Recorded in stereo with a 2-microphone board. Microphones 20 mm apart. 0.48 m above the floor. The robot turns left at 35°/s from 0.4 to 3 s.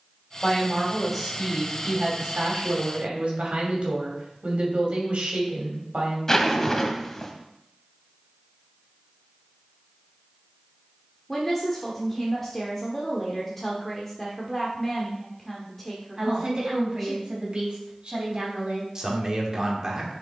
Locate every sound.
0.4 s a woman speaking: 25° left, 2.5 m; by 6.2 s 65° right, 2.5 m
6.3 s a zipper: 25° left (ahead or behind), 0.8 m
11.3 s a woman speaking: 10° left (ahead or behind), 1.0 m
16.2 s a woman speaking: 40° right (ahead or behind), 3.5 m
18.9 s a man speaking: 30° right (ahead or behind), 1.5 m